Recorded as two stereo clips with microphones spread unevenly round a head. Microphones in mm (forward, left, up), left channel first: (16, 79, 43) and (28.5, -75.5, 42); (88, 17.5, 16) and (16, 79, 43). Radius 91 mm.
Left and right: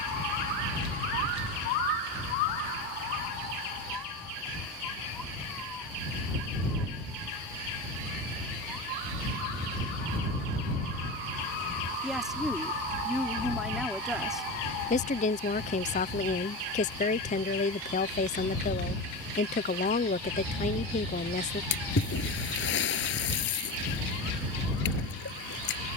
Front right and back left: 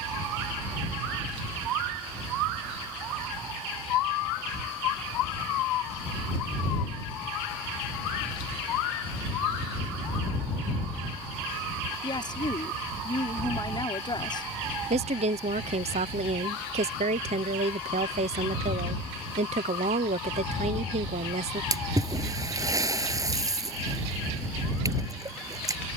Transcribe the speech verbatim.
Yes, you. You whom I now address. Mister Dinsmore came softly in, kissed very tenderly the pale face on the pillow, and took a long look at the tiny pink one nestled,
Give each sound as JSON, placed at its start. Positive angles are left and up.
{"t": 12.0, "sound": "a woman speaking", "azimuth_deg": 0}
{"t": 14.9, "sound": "a woman speaking", "azimuth_deg": 145}
{"t": 21.7, "sound": "a splash", "azimuth_deg": 90}